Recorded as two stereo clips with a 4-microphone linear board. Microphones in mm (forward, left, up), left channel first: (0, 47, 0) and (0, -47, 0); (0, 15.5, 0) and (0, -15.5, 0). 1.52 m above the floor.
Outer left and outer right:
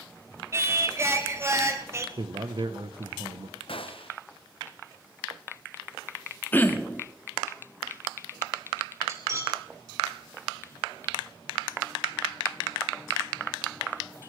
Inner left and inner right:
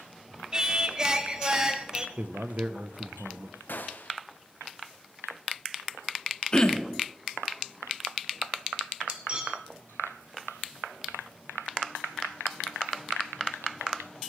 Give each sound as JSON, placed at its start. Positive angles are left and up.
{"t": 0.5, "sound": "singing", "side_deg": -30, "distance_m": 1.1}
{"t": 2.2, "sound": "a man speaking", "side_deg": -60, "distance_m": 0.9}
{"t": 3.7, "sound": "a gunshot", "side_deg": 75, "distance_m": 1.0}
{"t": 6.5, "sound": "throat clearing", "side_deg": 20, "distance_m": 1.1}
{"t": 9.1, "sound": "cutlery clinking", "side_deg": -35, "distance_m": 3.5}